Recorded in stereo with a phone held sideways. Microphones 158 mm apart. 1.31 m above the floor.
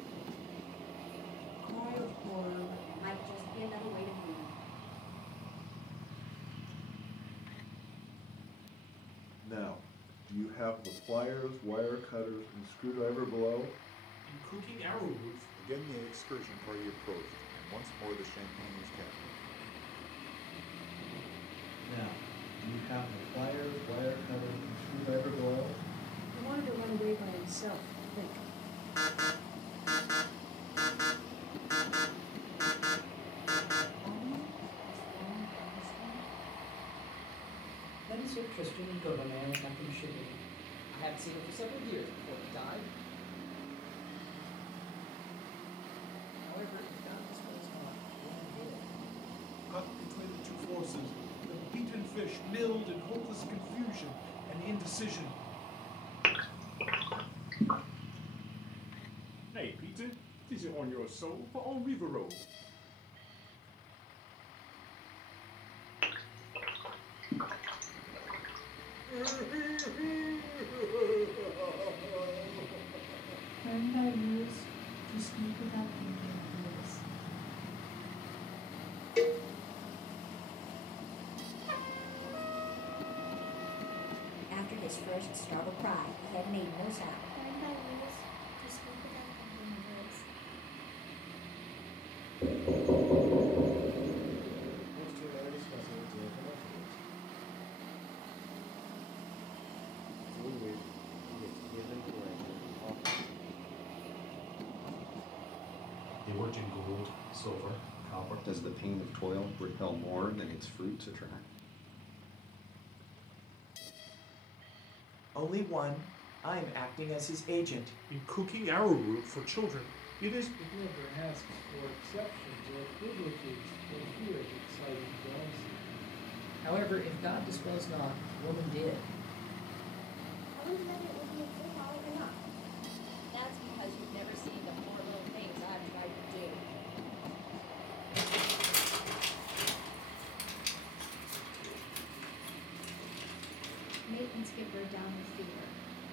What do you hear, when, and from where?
1.5 s a woman speaking: 65° left (ahead or behind), 1.9 m
2.9 s a woman speaking: 60° left (ahead or behind), 1.9 m
9.4 s a man speaking: 20° left (ahead or behind), 0.8 m
14.3 s a man speaking: 35° left (ahead or behind), 1.9 m
15.6 s a man speaking: 20° right (ahead or behind), 0.6 m
21.8 s a man speaking: 45° left (ahead or behind), 1.6 m
26.3 s a woman speaking: 45° right (ahead or behind), 0.7 m
29.0 s an alarm: 15° left (ahead or behind), 0.7 m
34.0 s a woman speaking: 20° left (ahead or behind), 1.7 m
38.1 s a man speaking: 35° left (ahead or behind), 1.9 m
39.5 s a finger snap: 10° right (ahead or behind), 0.7 m
40.9 s a man speaking: 25° left (ahead or behind), 0.9 m
46.5 s a man speaking: 55° left (ahead or behind), 0.9 m
49.7 s a man speaking: 5° left (ahead or behind), 1.1 m
56.2 s a gasp: 5° right (ahead or behind), 0.9 m
59.5 s a man speaking: 5° right (ahead or behind), 0.6 m
66.0 s a gasp: 10° right (ahead or behind), 0.9 m
69.1 s laughter: centre (ahead or behind), 0.9 m
73.6 s a woman speaking: 70° left (ahead or behind), 2 m
79.2 s a cowbell: centre (ahead or behind), 1.1 m
81.7 s a trumpet: 30° right (ahead or behind), 0.7 m
84.5 s a woman speaking: 50° left (ahead or behind), 0.7 m
87.4 s a woman speaking: 60° right (ahead or behind), 0.7 m
92.4 s knocking: 10° left (ahead or behind), 1.3 m
95.0 s a man speaking: 40° right (ahead or behind), 1.4 m
100.2 s a man speaking: 10° right (ahead or behind), 0.6 m
103.0 s dishes clattering: 25° left (ahead or behind), 0.5 m
106.2 s a man speaking: 25° left (ahead or behind), 2 m
108.5 s a man speaking: 25° left (ahead or behind), 0.8 m
115.3 s a man speaking: 20° left (ahead or behind), 0.8 m
118.1 s a man speaking: 20° right (ahead or behind), 0.7 m
120.6 s a man speaking: 85° left, 1.6 m
126.6 s a man speaking: 65° left (ahead or behind), 1.1 m
130.6 s a woman speaking: 80° left, 1.0 m
133.3 s a woman speaking: 30° left (ahead or behind), 0.6 m
138.1 s crumpling: 60° left (ahead or behind), 2 m
144.1 s a woman speaking: 65° left (ahead or behind), 0.7 m